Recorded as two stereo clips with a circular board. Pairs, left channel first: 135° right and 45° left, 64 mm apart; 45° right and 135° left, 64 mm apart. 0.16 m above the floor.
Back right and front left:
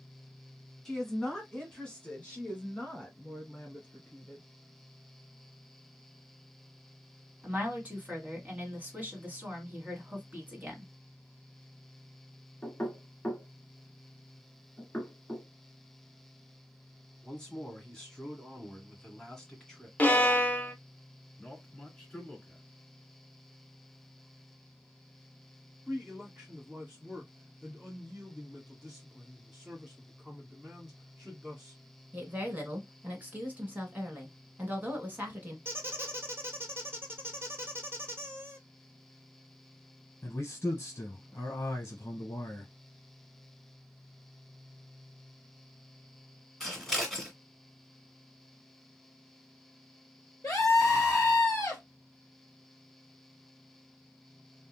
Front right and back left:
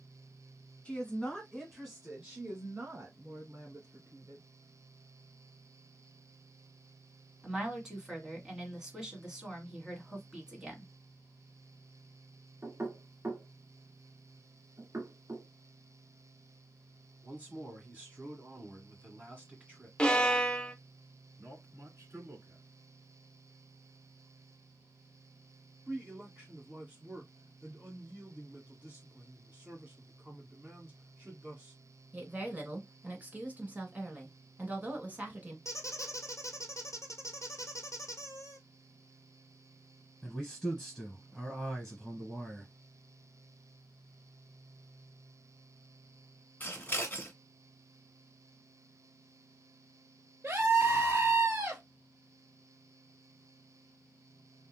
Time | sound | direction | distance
0.8 | a woman speaking | 50° right | 1.3 m
7.4 | a woman speaking | 65° left | 1.5 m
12.6 | knocking | 160° left | 1.3 m
17.2 | a man speaking | 155° left | 1.7 m
20.0 | a violin | 105° right | 0.6 m
21.4 | a man speaking | 150° left | 1.6 m
25.9 | a man speaking | 105° left | 1.4 m
32.1 | a woman speaking | 85° left | 1.3 m
35.6 | a squeak | 10° right | 0.9 m
40.2 | a man speaking | 145° right | 1.3 m
46.6 | scissors | 40° right | 1.7 m
50.4 | a scream | 165° right | 2 m